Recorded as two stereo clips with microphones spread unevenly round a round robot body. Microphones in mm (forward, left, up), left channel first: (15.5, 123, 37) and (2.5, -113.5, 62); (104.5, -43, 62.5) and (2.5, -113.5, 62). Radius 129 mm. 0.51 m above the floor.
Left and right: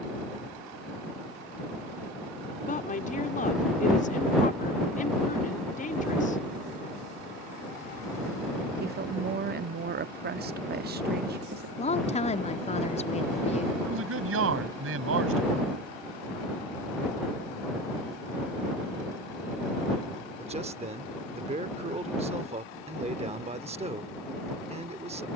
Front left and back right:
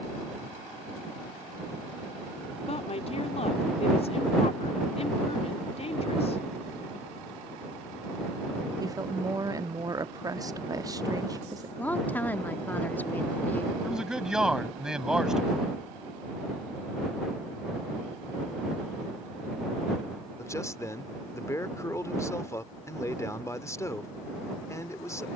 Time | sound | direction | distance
2.7 | a woman speaking | 45° left | ?
8.8 | a woman speaking | 110° right | ?
11.8 | a woman speaking | 100° left | ?
13.8 | a man speaking | 60° right | ?
20.4 | a man speaking | 30° right | ?